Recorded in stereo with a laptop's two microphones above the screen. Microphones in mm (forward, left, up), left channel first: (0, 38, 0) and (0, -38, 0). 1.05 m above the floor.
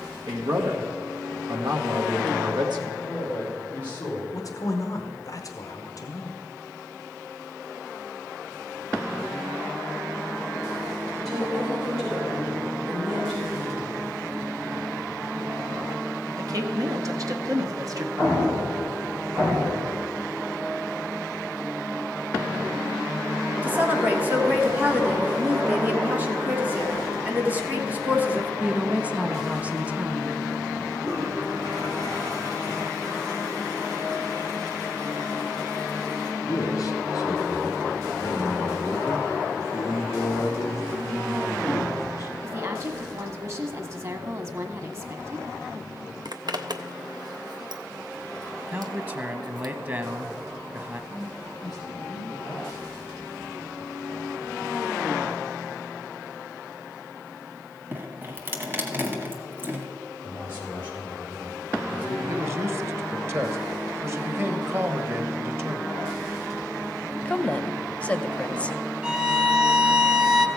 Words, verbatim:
Hey, brother, I'm not while we're in our beds. You saw. What's going on? That's what I want to know. A Cape Mail touched at Plymouth, Mister To celebrate so great a paladin with a move may be impassioned courtesy and the discreet discourses of we always had a house in town. The object of one's wishes as desirable as one had expected. Hal returned and laid down behind him. It was useless to protest, for she became calm again and determined. Come then, said the prince.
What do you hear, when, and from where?
0.3 s a man speaking: 65° right (ahead or behind), 1.3 m
3.0 s a man speaking: 25° left (ahead or behind), 2.5 m
4.3 s a man speaking: 45° left (ahead or behind), 0.9 m
11.2 s a woman speaking: 5° left (ahead or behind), 4 m
16.4 s a woman speaking: 50° right (ahead or behind), 0.9 m
18.2 s an explosion: 20° right (ahead or behind), 3 m
23.6 s a woman speaking: 20° right (ahead or behind), 1.3 m
28.6 s a woman speaking: 15° right (ahead or behind), 0.5 m
30.9 s a toilet flushing: 50° left (ahead or behind), 5 m
36.4 s a man speaking: 45° left (ahead or behind), 1.2 m
42.4 s a woman speaking: 40° right (ahead or behind), 1.5 m
46.2 s a zipper: 60° right (ahead or behind), 0.5 m
48.7 s a man speaking: 25° right (ahead or behind), 1.0 m
51.1 s a woman speaking: 65° left (ahead or behind), 5 m
57.9 s dripping: 30° right (ahead or behind), 1.1 m
60.2 s a man speaking: 30° left (ahead or behind), 2.5 m
62.3 s a man speaking: 35° right (ahead or behind), 0.9 m
67.2 s a woman speaking: 15° left (ahead or behind), 0.6 m
69.0 s a violin: 10° right (ahead or behind), 0.6 m